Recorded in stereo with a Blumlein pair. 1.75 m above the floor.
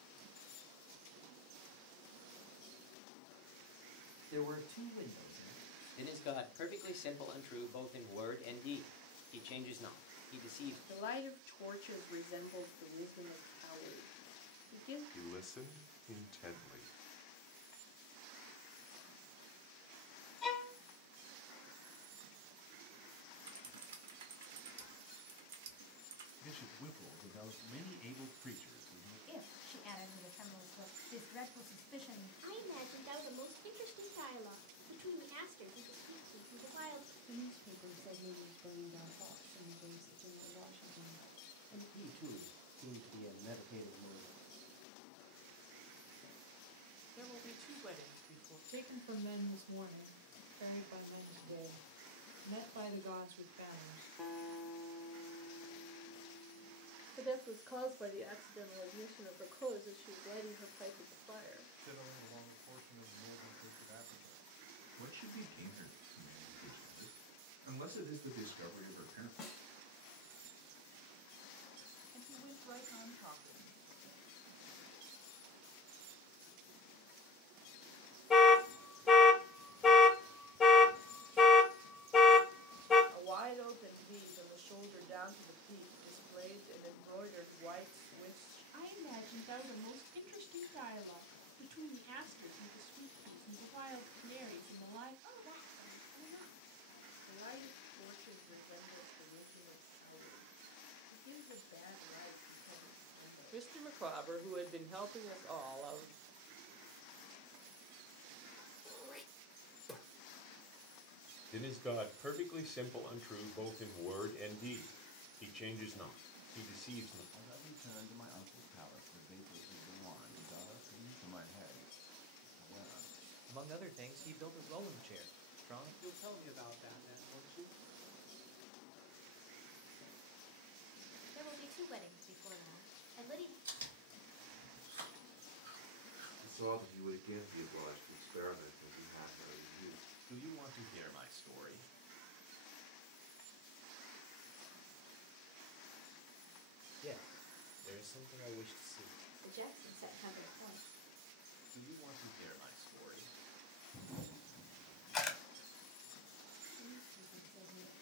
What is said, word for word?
There were two windows in it. And is God perfectly simple and true both in word and deed? He changes not. He deceives. The light of torches resembles the wisdom of cowards. He gives. He listened intently. Bishop Whipple developed many able preachers. If, she added with a tremulous look, this dreadful suspicion. I imagined out a most interesting dialogue between the master and his teachers in the wild. The newspaper said he was burned down Fox in the days of General Washington. And he, too, seemed to be a meditative mood. There will be two weddings before. Taken from men this morning, buried by men today, met by the gods with banners. The death was caused by the accidental ignition of her clothes as she was lighting her pipe at the fire. Settling along a portion of the northern coast of Africa. What should be dangerous to man, unless it is the discovery of her parents? And he went right on talking. A wide open V from the shoulder down to the peak displayed an embroidered white switch. I imagined out a most interesting dialogue between the asters and the sweet peas and the wild canaries and the light. Oh, that's something enough. The light of torches resembles the wisdom of cowards. It gives a bad light because it's simple. Mister McClobber, who had been helping us all out. Then is God perfectly simple and true both in word and deed. He changes not. He deceives not. As I returned to my uncle's palace, the vapors of the wine got up into my head. However, among other things, he built a rolling chair. Strong? You'll tell me about that, then, won't you? There will be two weddings before long, and Liddy. I saw that you would again be obliged to experiment on behalf of other youth. Do you want to hear my story? Yes. There is something I wish to see. The Jackson set Hunter Point. Do you want to hear my story?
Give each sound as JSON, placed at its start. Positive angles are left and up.
{"t": 4.3, "sound": "a man speaking", "azimuth_deg": -50, "distance_m": 0.7}
{"t": 6.0, "sound": "a man speaking", "azimuth_deg": 45, "distance_m": 0.5}
{"t": 10.9, "sound": "a woman speaking", "azimuth_deg": 55, "distance_m": 0.6}
{"t": 15.1, "sound": "a man speaking", "azimuth_deg": 25, "distance_m": 0.5}
{"t": 20.4, "sound": "a violin", "azimuth_deg": 10, "distance_m": 0.6}
{"t": 23.4, "sound": "typing on a keyboard", "azimuth_deg": -60, "distance_m": 0.5}
{"t": 26.4, "sound": "a man speaking", "azimuth_deg": 15, "distance_m": 0.8}
{"t": 29.3, "sound": "a woman speaking", "azimuth_deg": 20, "distance_m": 0.8}
{"t": 32.4, "sound": "a woman speaking", "azimuth_deg": -50, "distance_m": 0.5}
{"t": 37.3, "sound": "a woman speaking", "azimuth_deg": -5, "distance_m": 0.6}
{"t": 41.9, "sound": "a man speaking", "azimuth_deg": -30, "distance_m": 0.6}
{"t": 47.2, "sound": "a woman speaking", "azimuth_deg": -5, "distance_m": 0.6}
{"t": 48.7, "sound": "a woman speaking", "azimuth_deg": -60, "distance_m": 0.6}
{"t": 54.2, "sound": "a guitar", "azimuth_deg": -10, "distance_m": 0.6}
{"t": 57.2, "sound": "a woman speaking", "azimuth_deg": -5, "distance_m": 0.5}
{"t": 61.8, "sound": "a man speaking", "azimuth_deg": -45, "distance_m": 0.6}
{"t": 65.0, "sound": "a man speaking", "azimuth_deg": -65, "distance_m": 0.8}
{"t": 69.4, "sound": "a snare drum", "azimuth_deg": 20, "distance_m": 0.7}
{"t": 72.1, "sound": "a woman speaking", "azimuth_deg": -40, "distance_m": 0.6}
{"t": 78.3, "sound": "an alarm", "azimuth_deg": 15, "distance_m": 0.6}
{"t": 83.1, "sound": "a woman speaking", "azimuth_deg": -30, "distance_m": 0.6}
{"t": 88.7, "sound": "a woman speaking", "azimuth_deg": -45, "distance_m": 0.7}
{"t": 95.2, "sound": "a woman speaking", "azimuth_deg": -50, "distance_m": 0.6}
{"t": 97.3, "sound": "a woman speaking", "azimuth_deg": 65, "distance_m": 0.5}
{"t": 103.5, "sound": "a woman speaking", "azimuth_deg": -20, "distance_m": 0.5}
{"t": 108.8, "sound": "throat clearing", "azimuth_deg": 0, "distance_m": 0.5}
{"t": 111.5, "sound": "a man speaking", "azimuth_deg": 0, "distance_m": 0.6}
{"t": 117.3, "sound": "a man speaking", "azimuth_deg": 20, "distance_m": 0.7}
{"t": 123.5, "sound": "a man speaking", "azimuth_deg": -25, "distance_m": 0.5}
{"t": 126.0, "sound": "a man speaking", "azimuth_deg": 45, "distance_m": 0.6}
{"t": 131.3, "sound": "a woman speaking", "azimuth_deg": 0, "distance_m": 0.7}
{"t": 133.7, "sound": "chewing", "azimuth_deg": -70, "distance_m": 0.8}
{"t": 136.4, "sound": "a man speaking", "azimuth_deg": -65, "distance_m": 0.5}
{"t": 140.3, "sound": "a man speaking", "azimuth_deg": -30, "distance_m": 0.6}
{"t": 147.0, "sound": "a man speaking", "azimuth_deg": 10, "distance_m": 0.5}
{"t": 149.4, "sound": "a woman speaking", "azimuth_deg": -65, "distance_m": 0.6}
{"t": 151.7, "sound": "a man speaking", "azimuth_deg": -40, "distance_m": 0.6}
{"t": 153.9, "sound": "a camera shutter", "azimuth_deg": 20, "distance_m": 0.8}
{"t": 156.8, "sound": "a woman speaking", "azimuth_deg": 5, "distance_m": 0.7}